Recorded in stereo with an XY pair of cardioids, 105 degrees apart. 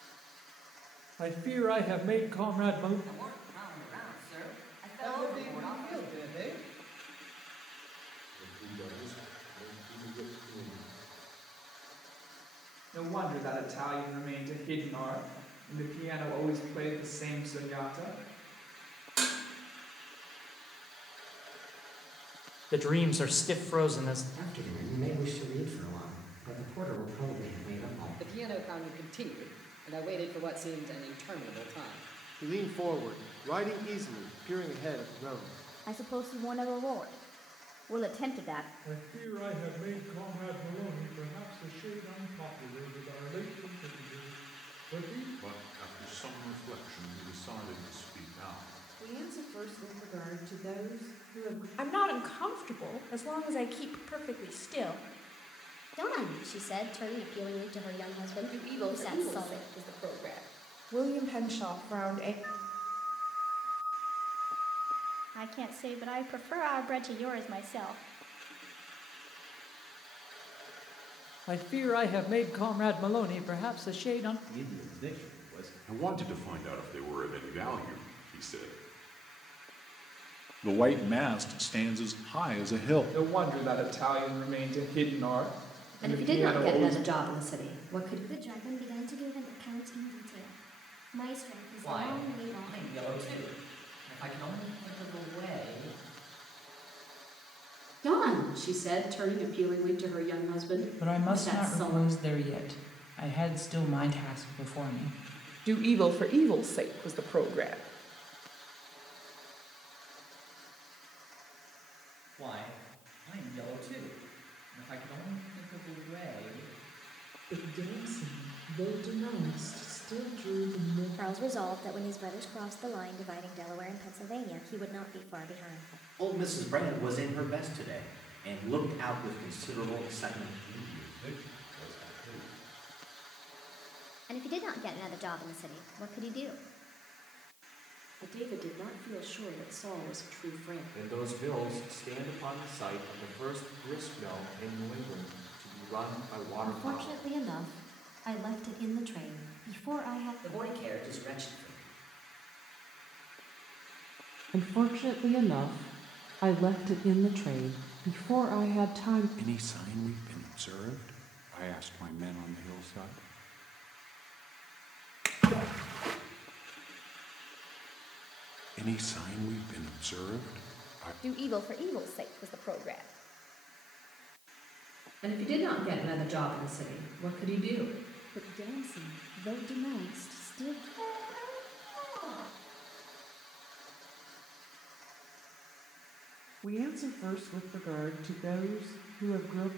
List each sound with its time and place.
1.2 s a man speaking: 65° right, 0.9 m
3.1 s a man speaking: 55° right, 2.5 m
5.0 s a woman speaking: 45° right, 1.6 m
8.3 s a man speaking: 65° right, 2.5 m
12.9 s a woman speaking: 55° right, 2.5 m
19.2 s dishes clattering: 70° right, 2 m
22.7 s a man speaking: 35° left, 0.9 m
24.4 s a man speaking: 50° right, 2.5 m
28.2 s a man speaking: 55° right, 1.2 m
32.4 s a man speaking: 15° right, 0.8 m
35.9 s a woman speaking: 10° right, 0.6 m
38.8 s a man speaking: 55° right, 3 m
45.4 s a man speaking: 40° right, 1.2 m
49.0 s a woman speaking: 45° right, 1.5 m
51.8 s a woman speaking: 20° left, 0.9 m
56.0 s a woman speaking: 35° left, 1.0 m
58.5 s a woman speaking: 50° right, 1.6 m
60.9 s a woman speaking: 20° right, 1.2 m
62.4 s a flute: straight ahead, 0.9 m
65.3 s a woman speaking: 65° right, 0.6 m
71.5 s a man speaking: 55° left, 0.6 m
74.5 s a man speaking: 70° right, 0.9 m
75.9 s a man speaking: 45° right, 1.3 m
80.6 s a man speaking: straight ahead, 0.6 m
83.1 s a woman speaking: 65° right, 1.3 m
86.0 s a woman speaking: 60° right, 1.6 m
88.3 s a woman speaking: 35° right, 1.6 m
91.8 s a man speaking: 55° right, 2.5 m
98.0 s a woman speaking: 50° right, 2.5 m
101.0 s a woman speaking: 35° left, 1.0 m
105.7 s a woman speaking: 30° right, 0.6 m
112.4 s a man speaking: 55° right, 3 m
117.5 s a woman speaking: 55° right, 3 m
121.2 s a woman speaking: 20° right, 0.9 m
126.2 s a man speaking: 65° right, 2 m
130.6 s a man speaking: 65° right, 3 m
134.3 s a woman speaking: 40° left, 0.7 m
138.2 s a woman speaking: 50° right, 1.2 m
140.9 s a man speaking: 60° right, 2 m
146.6 s a woman speaking: 30° right, 1.4 m
150.4 s a man speaking: 60° right, 2.5 m
154.5 s a woman speaking: 60° right, 0.5 m
159.4 s a man speaking: 65° right, 0.6 m
165.2 s a splash: 40° right, 0.6 m
168.8 s a man speaking: straight ahead, 0.8 m
171.2 s a woman speaking: 40° left, 0.5 m
175.2 s a woman speaking: 50° right, 3 m
178.3 s a woman speaking: 10° left, 0.7 m
181.0 s a squeak: 15° right, 0.7 m
186.6 s a woman speaking: 40° right, 0.7 m